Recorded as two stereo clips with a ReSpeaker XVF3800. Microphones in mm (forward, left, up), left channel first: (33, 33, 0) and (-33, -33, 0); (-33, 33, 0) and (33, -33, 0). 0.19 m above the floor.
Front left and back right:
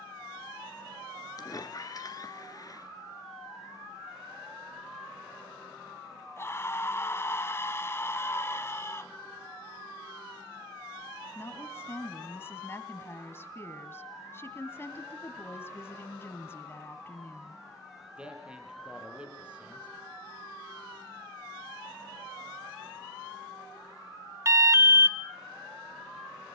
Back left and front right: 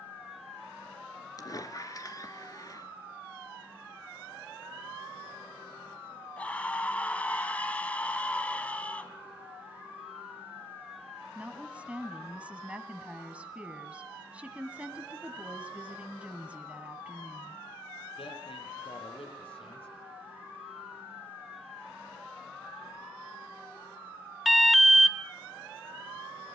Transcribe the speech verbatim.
Notwithstanding Missus McIntyre's fears, she consented to the boys visiting Jonesy that afternoon. Death ain't got a lick of sense.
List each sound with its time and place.
1.4 s a squeak: 90° left, 1.6 m
6.4 s a scream: 70° left, 1.5 m
11.3 s a woman speaking: 15° left, 1.4 m
18.2 s a man speaking: 145° left, 6 m
24.4 s an alarm: 135° right, 0.9 m